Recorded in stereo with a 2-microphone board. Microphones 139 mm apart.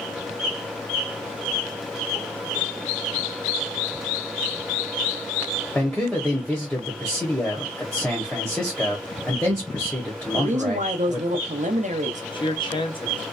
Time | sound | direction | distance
5.8 | a man speaking | 5° left (ahead or behind) | 0.8 m
10.4 | a woman speaking | 60° right (ahead or behind) | 0.7 m
12.3 | a man speaking | 35° left (ahead or behind) | 0.7 m